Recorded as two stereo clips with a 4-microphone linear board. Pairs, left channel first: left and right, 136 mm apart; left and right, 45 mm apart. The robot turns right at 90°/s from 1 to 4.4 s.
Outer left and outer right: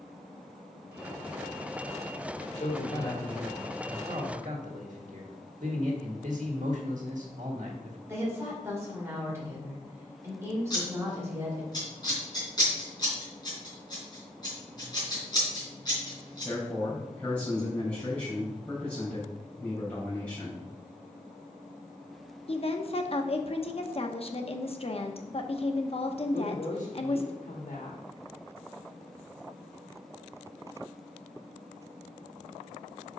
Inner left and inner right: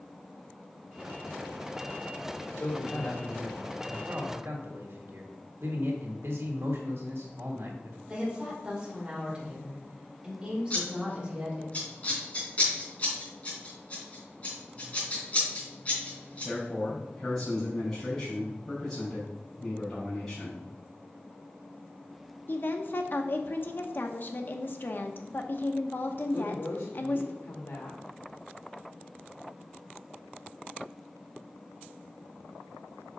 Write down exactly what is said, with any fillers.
So what happened is, oh, I can't believe it here, leaving it in busy motionlessness all night. They had sat thus for an hour together, and Eames was not as yet in. Therefore, Harrison's administration represented Negro domination. He then set up a printing establishment in the Strand, but became involved in debt and was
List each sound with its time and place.
2.6 s a man speaking: 100° left, 1.8 m; by 8.0 s 95° right, 1.8 m
8.1 s a woman speaking: 20° right (ahead or behind), 3 m
10.7 s scissors: 30° left (ahead or behind), 3 m
16.4 s a man speaking: 10° left (ahead or behind), 3 m
22.5 s a woman speaking: 45° left (ahead or behind), 0.8 m
26.3 s a woman speaking: 65° left (ahead or behind), 1.5 m